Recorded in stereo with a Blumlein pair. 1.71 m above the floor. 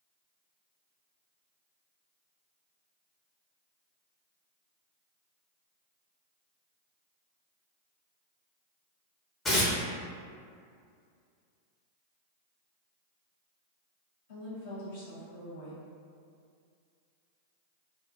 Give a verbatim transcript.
Ellen felt herself grow white.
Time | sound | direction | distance
9.4 | tearing paper | 10° left | 0.8 m
14.3 | a woman speaking | 55° left | 1.3 m